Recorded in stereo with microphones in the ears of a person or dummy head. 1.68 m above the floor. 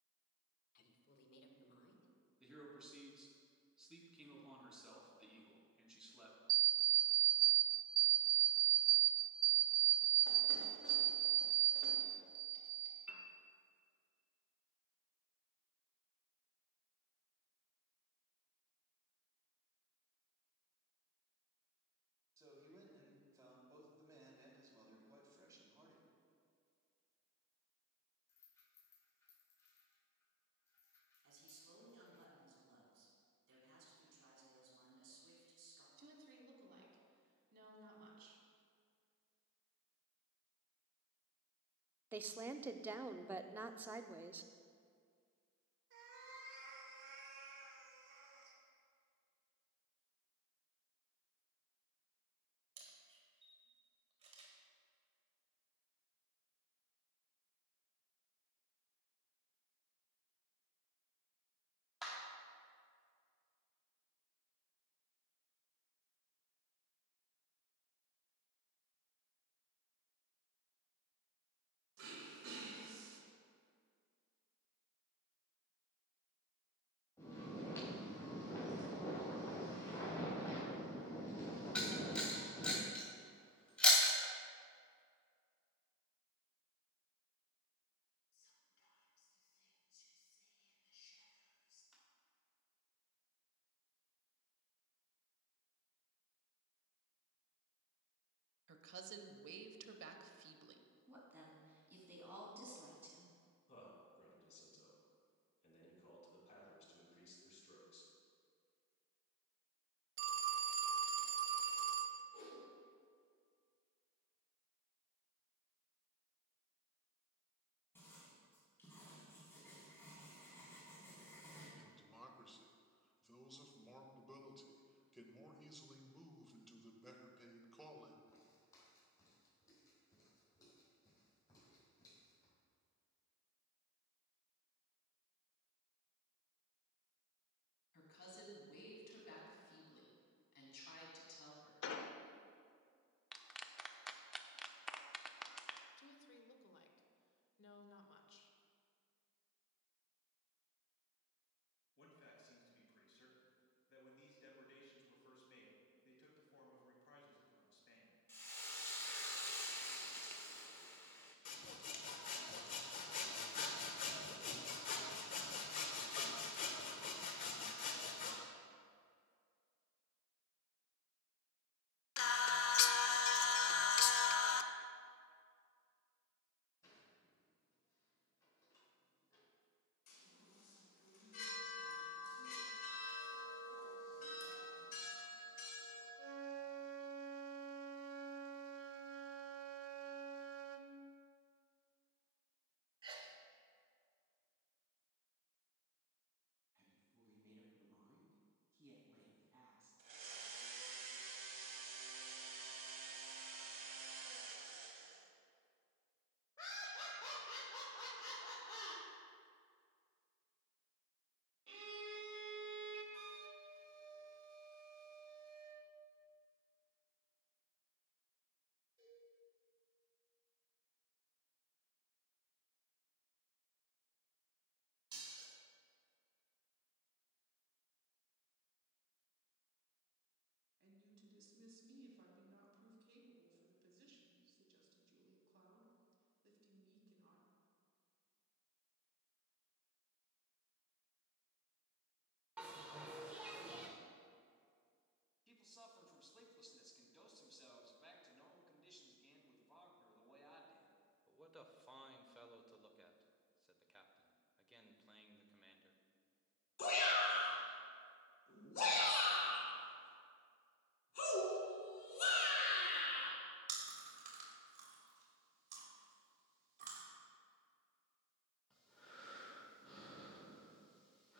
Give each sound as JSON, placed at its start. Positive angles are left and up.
{"t": 0.8, "sound": "a woman speaking", "side_deg": 50, "distance_m": 1.1}
{"t": 2.4, "sound": "a man speaking", "side_deg": -5, "distance_m": 3.0}
{"t": 6.5, "sound": "an alarm clock", "side_deg": -65, "distance_m": 2.0}
{"t": 13.1, "sound": "a piano", "side_deg": -10, "distance_m": 2.0}
{"t": 22.4, "sound": "a man speaking", "side_deg": -20, "distance_m": 3.0}
{"t": 28.3, "sound": "a rattle", "side_deg": 15, "distance_m": 4.0}
{"t": 31.2, "sound": "a man speaking", "side_deg": -80, "distance_m": 4.0}
{"t": 36.0, "sound": "a woman speaking", "side_deg": -55, "distance_m": 3.0}
{"t": 42.1, "sound": "a woman speaking", "side_deg": -15, "distance_m": 0.5}
{"t": 45.9, "sound": "a cat meowing", "side_deg": -65, "distance_m": 2.0}
{"t": 52.8, "sound": "a camera shutter", "side_deg": -30, "distance_m": 1.5}
{"t": 62.0, "sound": "a clap", "side_deg": 0, "distance_m": 3.0}
{"t": 72.0, "sound": "throat clearing", "side_deg": -75, "distance_m": 1.9}
{"t": 77.2, "sound": "snoring", "side_deg": 15, "distance_m": 3.5}
{"t": 81.8, "sound": "a camera shutter", "side_deg": 5, "distance_m": 2.5}
{"t": 88.3, "sound": "whispering", "side_deg": 60, "distance_m": 3.0}
{"t": 91.9, "sound": "crushing", "side_deg": -5, "distance_m": 3.5}
{"t": 98.7, "sound": "a woman speaking", "side_deg": -70, "distance_m": 1.0}
{"t": 101.1, "sound": "a woman speaking", "side_deg": -15, "distance_m": 3.0}
{"t": 103.7, "sound": "a man speaking", "side_deg": 35, "distance_m": 4.0}
{"t": 110.2, "sound": "a phone ringing", "side_deg": -60, "distance_m": 1.1}
{"t": 112.3, "sound": "a whoosh", "side_deg": 45, "distance_m": 4.5}
{"t": 118.0, "sound": "writing", "side_deg": 15, "distance_m": 3.5}
{"t": 121.8, "sound": "a man speaking", "side_deg": 0, "distance_m": 1.5}
{"t": 128.3, "sound": "footsteps", "side_deg": 15, "distance_m": 3.5}
{"t": 137.9, "sound": "a woman speaking", "side_deg": 60, "distance_m": 2.5}
{"t": 141.8, "sound": "an explosion", "side_deg": 75, "distance_m": 0.6}
{"t": 143.3, "sound": "a clap", "side_deg": 0, "distance_m": 0.5}
{"t": 146.0, "sound": "a woman speaking", "side_deg": 70, "distance_m": 1.1}
{"t": 152.0, "sound": "a man speaking", "side_deg": 70, "distance_m": 2.5}
{"t": 158.3, "sound": "frying", "side_deg": 15, "distance_m": 0.8}
{"t": 161.4, "sound": "sawing", "side_deg": 50, "distance_m": 1.2}
{"t": 172.2, "sound": "singing", "side_deg": 75, "distance_m": 0.6}
{"t": 176.8, "sound": "a sliding door", "side_deg": 20, "distance_m": 4.5}
{"t": 180.1, "sound": "a chime", "side_deg": 55, "distance_m": 3.0}
{"t": 186.2, "sound": "a flute", "side_deg": -80, "distance_m": 1.0}
{"t": 193.0, "sound": "a sneeze", "side_deg": -25, "distance_m": 1.0}
{"t": 196.8, "sound": "a woman speaking", "side_deg": -15, "distance_m": 2.5}
{"t": 200.0, "sound": "a blender", "side_deg": -45, "distance_m": 1.2}
{"t": 206.6, "sound": "laughter", "side_deg": 20, "distance_m": 1.9}
{"t": 211.7, "sound": "a violin", "side_deg": -35, "distance_m": 1.4}
{"t": 213.1, "sound": "a flute", "side_deg": -50, "distance_m": 0.7}
{"t": 219.0, "sound": "a cowbell", "side_deg": -20, "distance_m": 3.0}
{"t": 225.1, "sound": "dishes clattering", "side_deg": -30, "distance_m": 4.5}
{"t": 230.8, "sound": "a woman speaking", "side_deg": -60, "distance_m": 3.0}
{"t": 242.6, "sound": "a bell", "side_deg": -5, "distance_m": 1.2}
{"t": 245.5, "sound": "a man speaking", "side_deg": 0, "distance_m": 2.5}
{"t": 251.3, "sound": "a man speaking", "side_deg": 0, "distance_m": 1.0}
{"t": 256.8, "sound": "a shout", "side_deg": 50, "distance_m": 2.0}
{"t": 263.7, "sound": "chewing", "side_deg": -50, "distance_m": 2.5}
{"t": 268.7, "sound": "breathing", "side_deg": 5, "distance_m": 4.0}